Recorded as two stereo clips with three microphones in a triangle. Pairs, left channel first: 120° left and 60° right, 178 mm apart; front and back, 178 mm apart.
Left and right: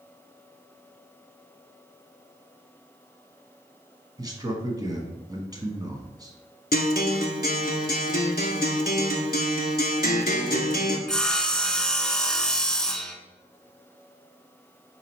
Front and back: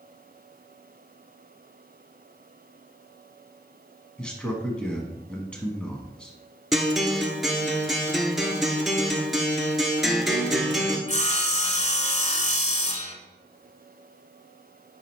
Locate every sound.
4.2 s a man speaking: 75° right, 1.2 m
6.7 s a guitar: 90° left, 1.1 m
11.1 s sawing: 35° left, 0.7 m